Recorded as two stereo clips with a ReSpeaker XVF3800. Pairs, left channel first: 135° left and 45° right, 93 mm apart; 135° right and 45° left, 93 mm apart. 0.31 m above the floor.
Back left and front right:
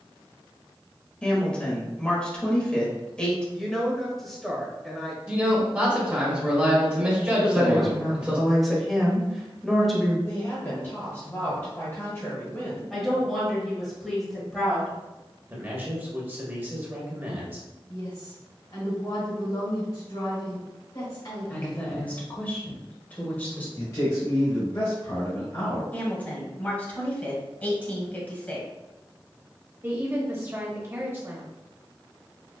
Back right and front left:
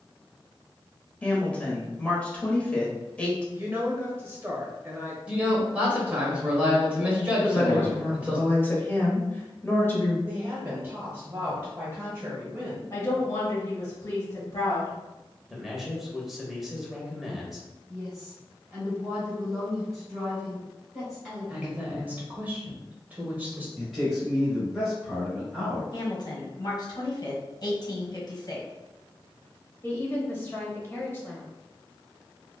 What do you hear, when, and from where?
1.2 s a woman speaking: 170° right, 1.0 m
3.5 s a woman speaking: 50° left, 0.9 m
5.3 s a man speaking: straight ahead, 0.9 m
7.4 s a woman speaking: 135° right, 1.0 m
10.3 s a woman speaking: 95° left, 1.1 m
12.9 s a woman speaking: 130° right, 1.7 m
15.5 s a man speaking: 40° right, 0.9 m
17.9 s a woman speaking: 130° left, 1.9 m
21.5 s a woman speaking: 90° left, 1.1 m
23.8 s a man speaking: 130° left, 1.5 m
25.9 s a woman speaking: 155° right, 1.4 m
29.8 s a woman speaking: 90° right, 1.1 m